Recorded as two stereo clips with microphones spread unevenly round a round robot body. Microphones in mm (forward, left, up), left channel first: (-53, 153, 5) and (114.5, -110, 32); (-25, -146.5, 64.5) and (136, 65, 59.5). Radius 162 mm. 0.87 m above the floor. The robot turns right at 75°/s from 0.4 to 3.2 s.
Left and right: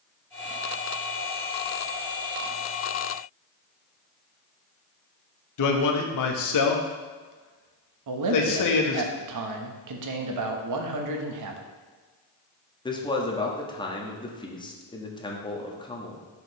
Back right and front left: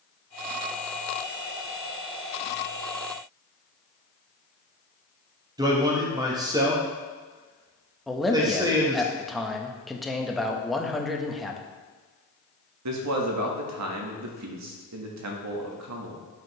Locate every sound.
5.6 s a man speaking: 125° left, 1.2 m
8.1 s a man speaking: 35° right, 1.2 m
12.8 s a man speaking: 50° left, 1.5 m